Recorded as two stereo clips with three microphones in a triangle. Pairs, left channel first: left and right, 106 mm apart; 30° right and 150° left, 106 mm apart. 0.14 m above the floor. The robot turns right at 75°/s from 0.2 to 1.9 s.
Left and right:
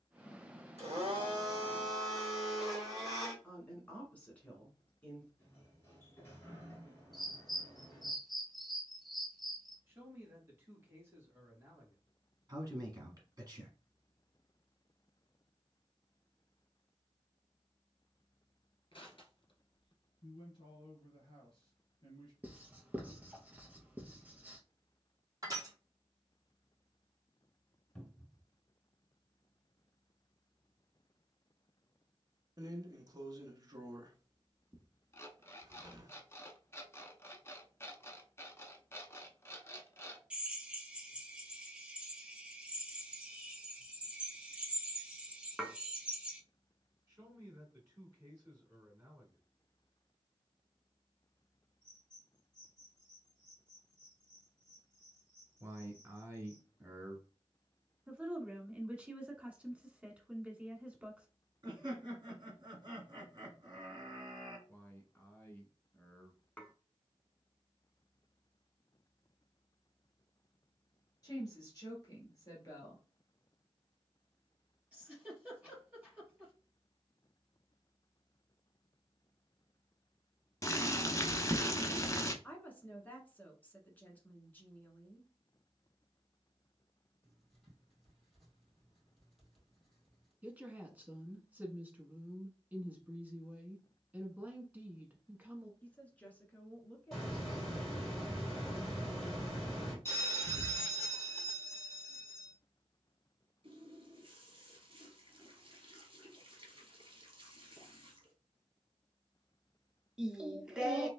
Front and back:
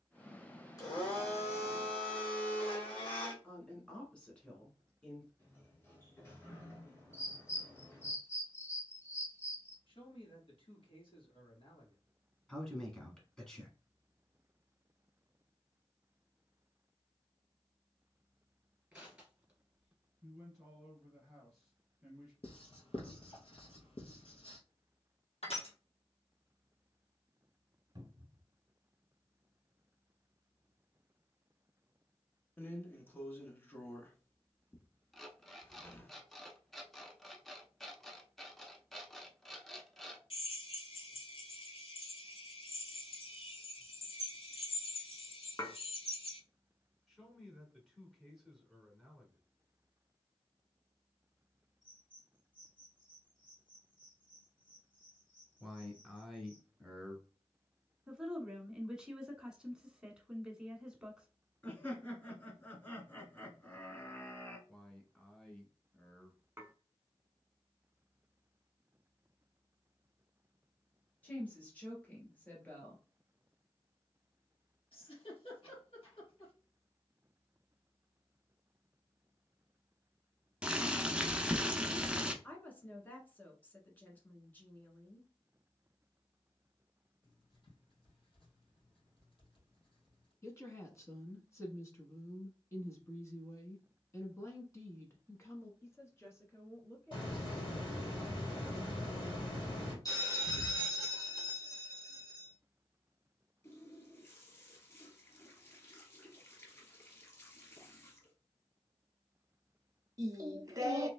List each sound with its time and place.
0.8 s a blender: 85° right, 2.5 m; by 3.3 s straight ahead, 2.5 m
3.4 s a woman speaking: 35° left, 1.5 m
5.4 s a sliding door: 30° left, 2.0 m
7.1 s a bird: straight ahead, 0.9 m
9.9 s a man speaking: 25° right, 2 m
12.5 s a man speaking: 110° right, 1.5 m
18.9 s crushing: 70° left, 1.7 m
20.2 s a man speaking: 70° left, 1.6 m
22.4 s writing: 15° right, 1.2 m
25.4 s crushing: 35° right, 1.9 m
27.9 s a cupboard door: 170° left, 1.1 m
32.6 s a drawer: 85° right, 0.8 m
35.1 s an alarm clock: 55° left, 0.7 m
40.3 s a drill: 10° right, 1.0 m
45.6 s dishes clattering: 5° right, 0.9 m
47.1 s a man speaking: 115° right, 1.4 m
51.8 s a bird: 5° left, 3 m
55.6 s a man speaking: 120° right, 1.4 m
58.1 s a woman speaking: 145° right, 1.0 m
61.6 s laughter: 90° right, 1.7 m
64.7 s a man speaking: 45° left, 1.1 m
66.6 s dishes clattering: 145° left, 0.8 m
71.2 s a woman speaking: 40° left, 2.0 m
74.9 s a giggle: 15° right, 2.5 m
80.6 s boiling: 80° left, 0.6 m
82.4 s a woman speaking: 30° left, 1.2 m
87.2 s writing: straight ahead, 3 m
90.4 s a woman speaking: 35° right, 1.1 m
95.8 s a woman speaking: 20° left, 1.6 m
97.1 s a hiss: straight ahead, 3 m
100.0 s a bell: 25° left, 1.6 m
103.6 s a running tap: 85° right, 1.5 m
110.2 s singing: 170° right, 0.6 m